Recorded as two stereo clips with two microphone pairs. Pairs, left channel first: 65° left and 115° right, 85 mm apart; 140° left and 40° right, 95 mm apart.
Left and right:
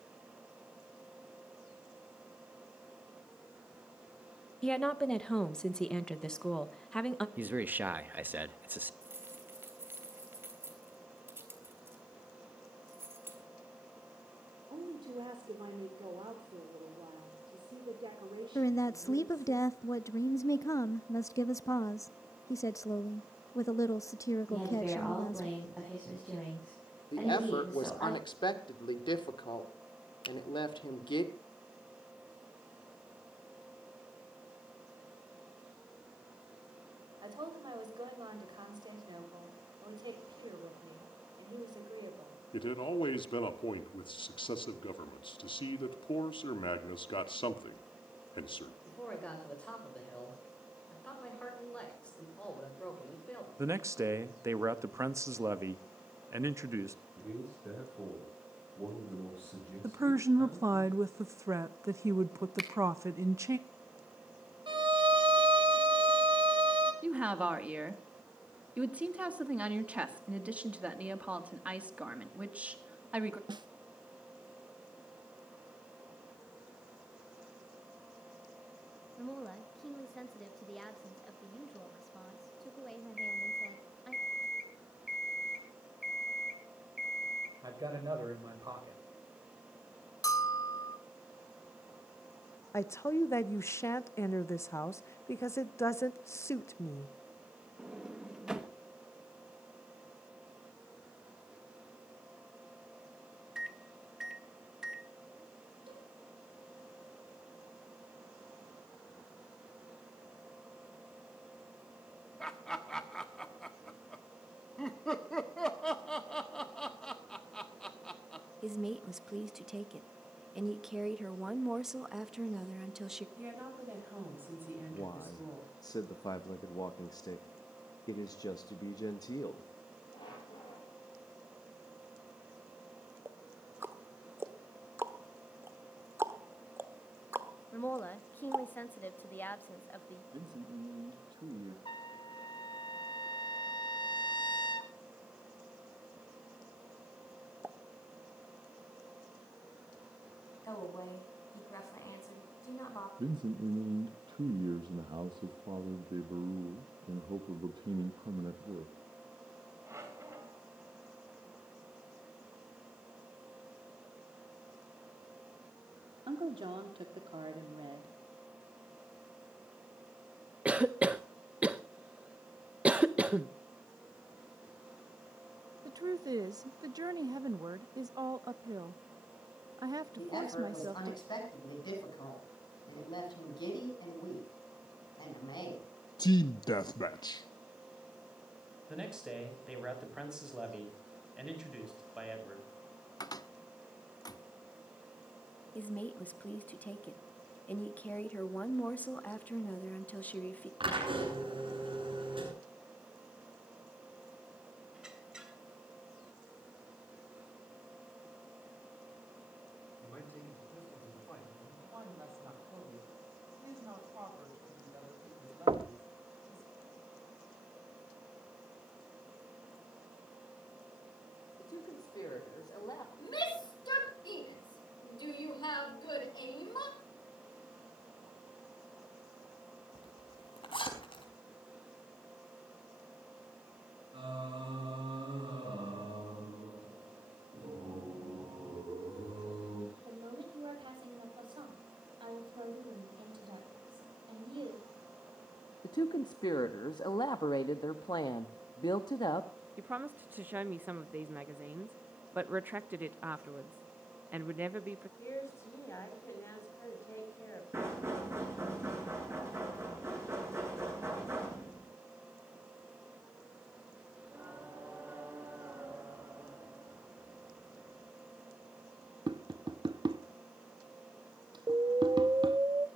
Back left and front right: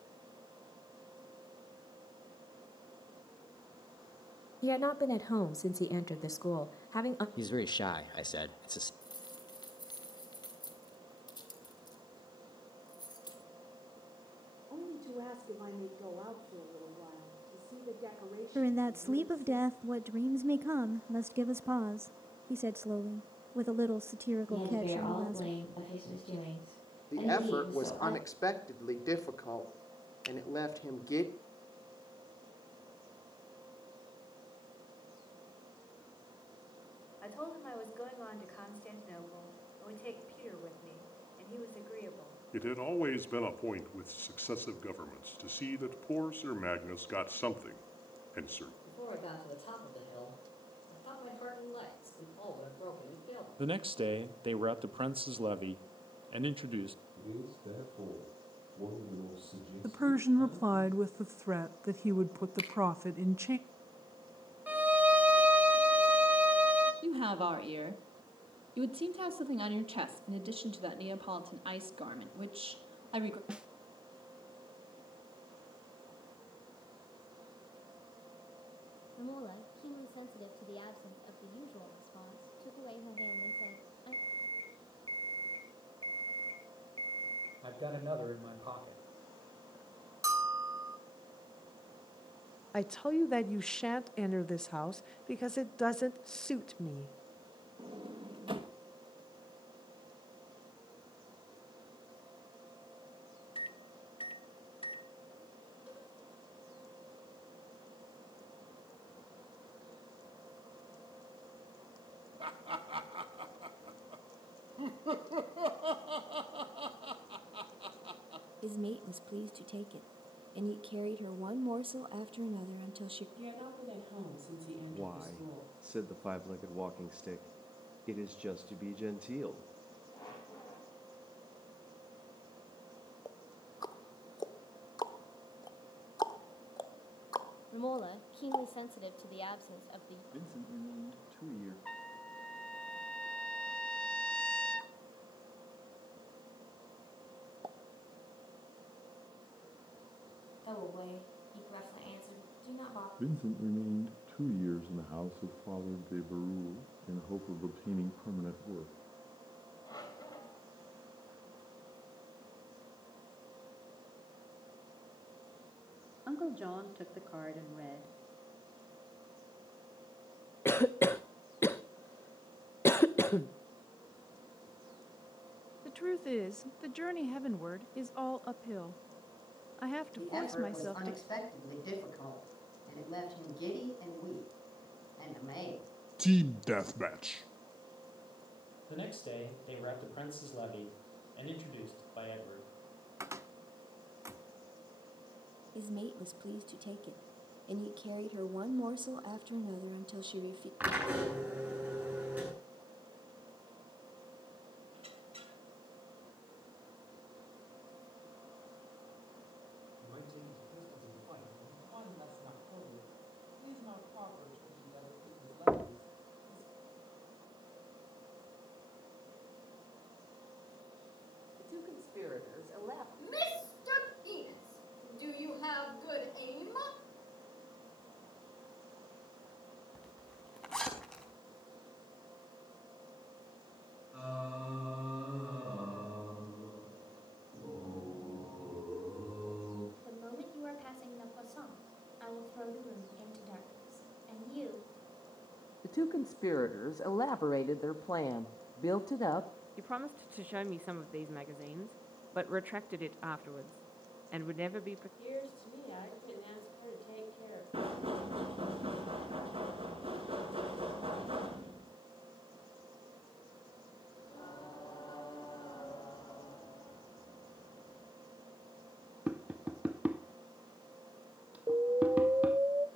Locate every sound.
4.6 s a woman speaking: 140° left, 1.0 m
7.4 s a man speaking: straight behind, 0.8 m
9.0 s keys jangling: 175° right, 3.5 m
14.7 s a woman speaking: 90° right, 3 m
18.6 s a woman speaking: 20° left, 0.6 m
24.5 s a woman speaking: 150° left, 9.5 m
27.1 s a woman speaking: 85° left, 2 m
30.2 s a finger snap: 60° left, 1.0 m
37.2 s a woman speaking: 145° right, 4.5 m
42.5 s a man speaking: 75° left, 1.5 m
48.9 s a man speaking: 140° left, 4.5 m
53.6 s a man speaking: 60° right, 0.9 m
57.2 s a man speaking: 40° right, 7 m
59.8 s a woman speaking: 85° right, 0.7 m
62.6 s a finger snap: 155° left, 3.5 m
64.7 s a violin: 110° right, 2.5 m
67.0 s a woman speaking: 40° right, 2 m
73.5 s a snare drum: 120° right, 0.6 m
79.2 s a woman speaking: 155° left, 1.5 m
83.2 s an alarm clock: 25° right, 5.5 m
87.6 s a man speaking: 70° right, 5.5 m
90.2 s a bell: 15° left, 2.5 m
92.7 s a woman speaking: 65° left, 0.7 m
97.8 s a sliding door: 35° right, 1.5 m
103.5 s a microwave: 165° left, 0.7 m
105.9 s a cowbell: 115° right, 7.5 m
112.4 s laughter: 20° right, 1.4 m
118.6 s a woman speaking: 30° right, 1.1 m
123.4 s a woman speaking: 50° right, 5 m
124.9 s a man speaking: 35° left, 0.9 m
130.1 s a squeak: 95° left, 8.5 m
133.2 s ticking: 170° right, 1.0 m
137.7 s a woman speaking: 130° left, 1.2 m
140.3 s a man speaking: 120° right, 1.7 m
141.8 s a trumpet: 65° left, 2 m
147.6 s a pop: 60° right, 0.9 m
150.6 s a woman speaking: 120° left, 7.5 m
153.2 s a man speaking: 110° right, 1.1 m
159.8 s a squeak: 170° right, 3.5 m
166.3 s a woman speaking: 115° right, 1.8 m
170.7 s a cough: 175° right, 0.6 m
175.8 s a woman speaking: 135° right, 0.5 m
180.2 s a woman speaking: 100° left, 8 m
186.2 s a man speaking: 45° left, 0.5 m
188.9 s a man speaking: 165° left, 7 m
193.2 s a cupboard door: 20° left, 0.9 m
195.8 s a woman speaking: 5° right, 1.4 m
200.8 s a drill: 110° right, 10 m
204.9 s a squeak: 35° right, 3 m
210.0 s a man speaking: 5° right, 7 m
211.8 s a woman speaking: 55° right, 9 m
215.7 s knocking: 115° right, 0.9 m
221.6 s a woman speaking: 25° left, 5 m
223.2 s a shout: 95° left, 4.5 m
229.9 s a zipper: 60° left, 4.5 m
234.1 s singing: 120° right, 8.5 m
240.0 s a woman speaking: 130° right, 7.5 m
245.8 s a woman speaking: 95° left, 1.0 m
249.8 s a woman speaking: 90° right, 0.6 m
255.2 s a woman speaking: 125° left, 6 m
257.7 s knocking: 55° right, 8.5 m
264.2 s singing: straight behind, 3.5 m
269.3 s tapping: 110° right, 0.8 m
271.7 s an explosion: 85° right, 1.0 m